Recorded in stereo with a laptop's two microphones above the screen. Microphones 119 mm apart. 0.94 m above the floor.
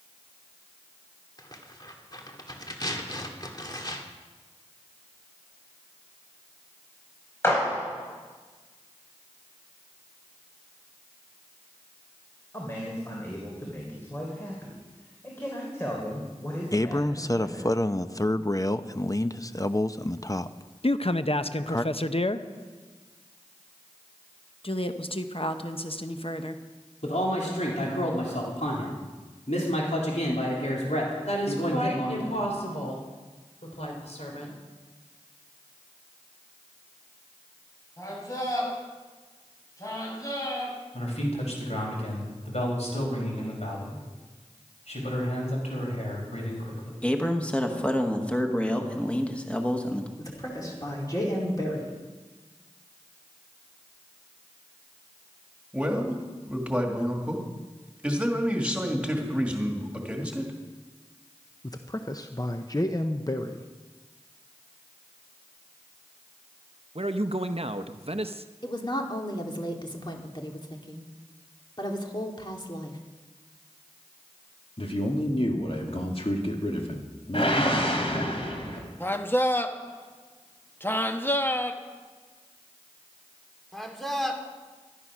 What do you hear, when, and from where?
1.4 s tearing paper: 35° left (ahead or behind), 1.9 m
7.4 s a gunshot: 20° left (ahead or behind), 6 m
12.5 s a man speaking: 20° left (ahead or behind), 3.5 m
16.7 s a man speaking: 30° left (ahead or behind), 0.7 m
20.8 s a man speaking: 55° left (ahead or behind), 0.7 m
24.6 s a woman speaking: 50° left (ahead or behind), 0.9 m
27.0 s a man speaking: 70° left (ahead or behind), 3 m
31.3 s a woman speaking: 65° left (ahead or behind), 4 m
38.0 s a man speaking: 30° left (ahead or behind), 7.5 m
40.9 s a man speaking: 65° left (ahead or behind), 5 m
47.0 s a man speaking: 10° left (ahead or behind), 1.2 m
50.2 s a man speaking: 30° left (ahead or behind), 2.5 m
55.7 s a man speaking: 10° right (ahead or behind), 1.8 m
61.6 s a man speaking: 30° left (ahead or behind), 0.7 m
67.0 s a man speaking: 55° right (ahead or behind), 0.7 m
68.6 s a woman speaking: 40° left (ahead or behind), 2 m
74.8 s a man speaking: 50° left (ahead or behind), 2.5 m
77.3 s a whoosh: 50° left (ahead or behind), 2.5 m
79.0 s a man speaking: 15° left (ahead or behind), 1.2 m
83.7 s a man speaking: centre (ahead or behind), 2.5 m